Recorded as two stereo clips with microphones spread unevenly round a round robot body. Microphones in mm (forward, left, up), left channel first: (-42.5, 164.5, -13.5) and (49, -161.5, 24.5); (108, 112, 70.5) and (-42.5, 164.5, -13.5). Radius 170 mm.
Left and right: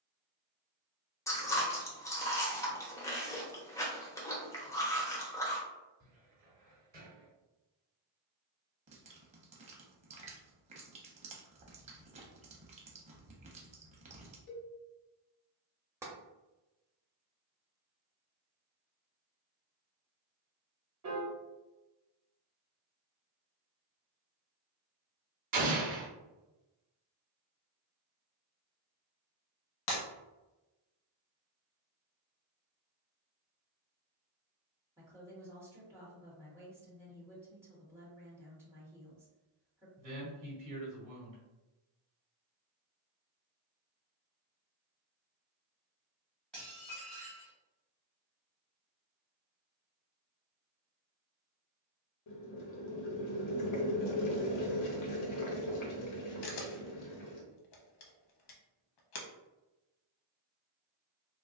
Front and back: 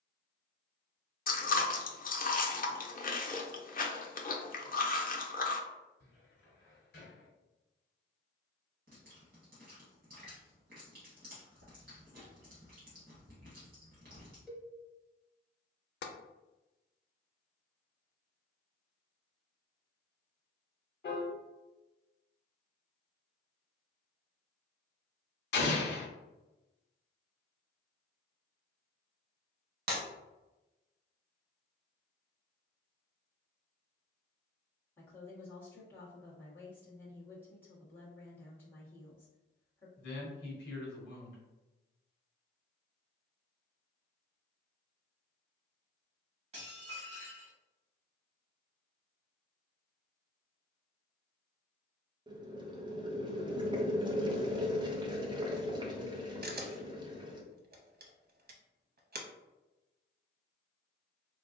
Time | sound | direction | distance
1.3 | chewing | 35° left | 0.7 m
6.0 | a cupboard door | 45° right | 1.5 m
8.9 | dripping | 145° right | 0.5 m
14.5 | a cowbell | 85° left | 1.4 m
16.0 | tapping | 10° left | 0.6 m
21.0 | a piano | 50° right | 1.1 m
25.5 | an explosion | 10° right | 0.7 m
29.9 | breaking glass | 160° left | 1.0 m
35.0 | a woman speaking | 160° right | 1.3 m
40.0 | a man speaking | 40° right | 1.4 m
46.5 | dishes clattering | 170° right | 1.4 m
52.3 | boiling | 120° left | 0.8 m
56.4 | a camera shutter | 130° left | 0.7 m